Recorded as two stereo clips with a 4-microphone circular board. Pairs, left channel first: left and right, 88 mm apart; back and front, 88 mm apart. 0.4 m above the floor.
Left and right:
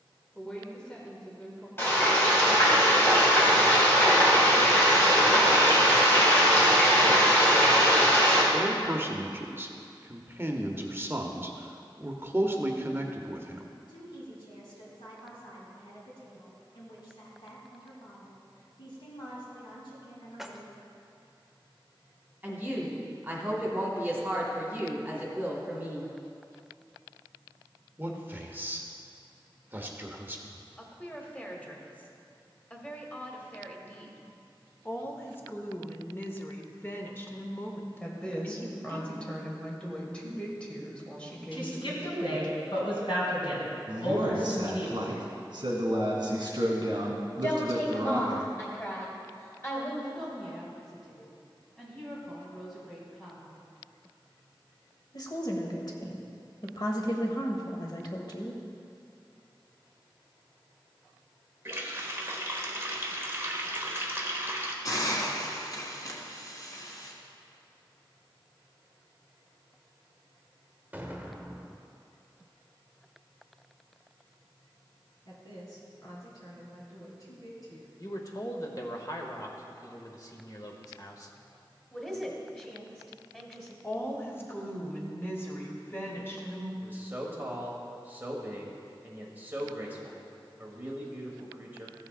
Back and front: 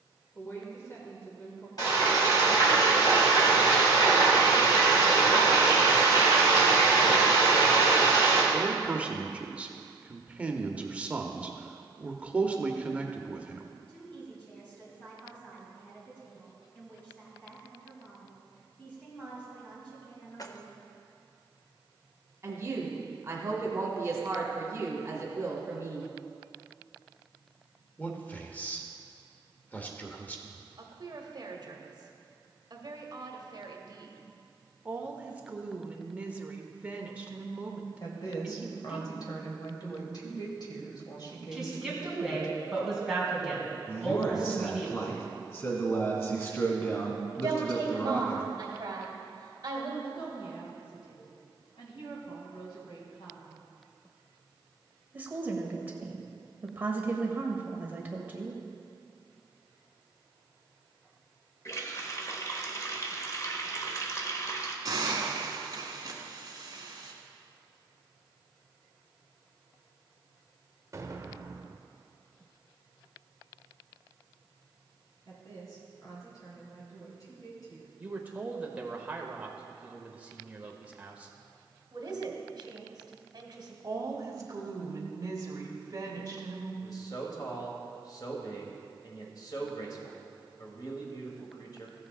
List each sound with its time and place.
0.3 s a woman speaking: 160° left, 1.5 m
1.8 s frying: 150° left, 2.5 m
8.5 s a man speaking: 60° right, 0.8 m
13.9 s a woman speaking: 105° left, 3.5 m
20.4 s keys jangling: 175° right, 0.6 m
22.4 s a woman speaking: 30° right, 1.5 m
28.0 s a man speaking: 130° right, 1.0 m
30.8 s a woman speaking: 20° left, 1.3 m
34.9 s a woman speaking: 55° left, 0.9 m
38.0 s a woman speaking: 165° left, 2.0 m
41.5 s a woman speaking: 85° left, 3 m
43.9 s a man speaking: 120° right, 3 m
47.4 s a woman speaking: 35° left, 2.5 m
50.0 s a woman speaking: 175° left, 3.5 m
55.1 s a woman speaking: 65° left, 1.3 m
61.6 s a running tap: 140° right, 1.1 m
64.8 s a hiss: 45° left, 1.5 m
70.9 s an explosion: 25° right, 1.0 m
75.2 s a woman speaking: 135° left, 3.5 m
78.0 s a man speaking: 65° left, 1.1 m
81.9 s a woman speaking: 10° left, 1.7 m
83.8 s a woman speaking: 35° left, 1.6 m
86.8 s a man speaking: 155° right, 1.7 m